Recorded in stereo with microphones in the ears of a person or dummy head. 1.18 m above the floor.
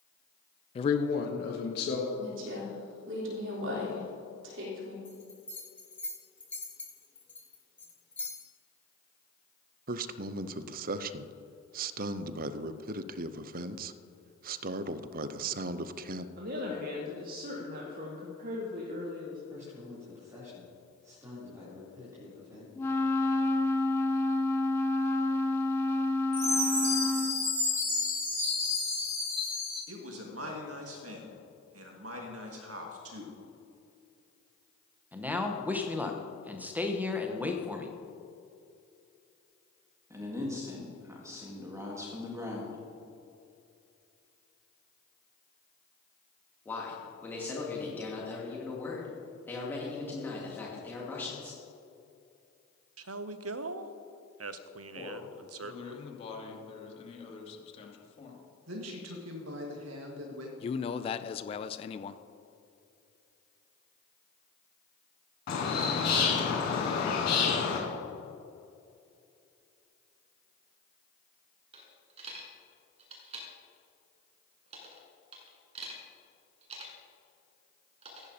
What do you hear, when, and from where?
0.8 s a man speaking: 25° left (ahead or behind), 0.6 m; by 2.1 s 60° left (ahead or behind), 1.8 m
2.2 s a woman speaking: 70° right (ahead or behind), 3.5 m
5.0 s a bell: 10° left (ahead or behind), 1.7 m
9.9 s a man speaking: 50° right (ahead or behind), 0.5 m
16.4 s a woman speaking: 50° right (ahead or behind), 1.5 m
19.5 s a man speaking: 15° right (ahead or behind), 3 m
22.8 s a flute: 15° left (ahead or behind), 1.0 m
26.3 s a chime: 10° right (ahead or behind), 1.8 m
29.9 s a man speaking: 70° right (ahead or behind), 1.6 m
35.1 s a man speaking: 5° right (ahead or behind), 0.8 m
40.1 s a man speaking: 15° right (ahead or behind), 1.8 m
46.6 s a man speaking: 15° left (ahead or behind), 2.5 m
53.0 s a man speaking: 70° right (ahead or behind), 0.5 m
55.0 s a man speaking: 35° left (ahead or behind), 2.5 m
58.7 s a man speaking: 75° right (ahead or behind), 1.5 m
60.6 s a man speaking: 35° left (ahead or behind), 0.5 m
65.5 s a bird: 55° left (ahead or behind), 2.5 m
71.7 s a dropped coin: 35° right (ahead or behind), 1.5 m